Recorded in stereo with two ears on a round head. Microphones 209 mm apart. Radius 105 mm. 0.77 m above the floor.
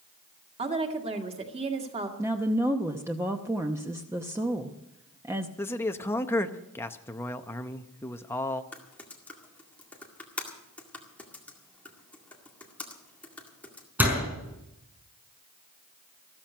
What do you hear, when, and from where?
0.6 s a woman speaking: 25° right (ahead or behind), 1.8 m
2.2 s a woman speaking: 10° right (ahead or behind), 0.7 m
5.6 s a man speaking: 10° left (ahead or behind), 0.7 m
8.7 s typing on a keyboard: 5° left (ahead or behind), 2.0 m
14.0 s a door slam: 10° right (ahead or behind), 5.5 m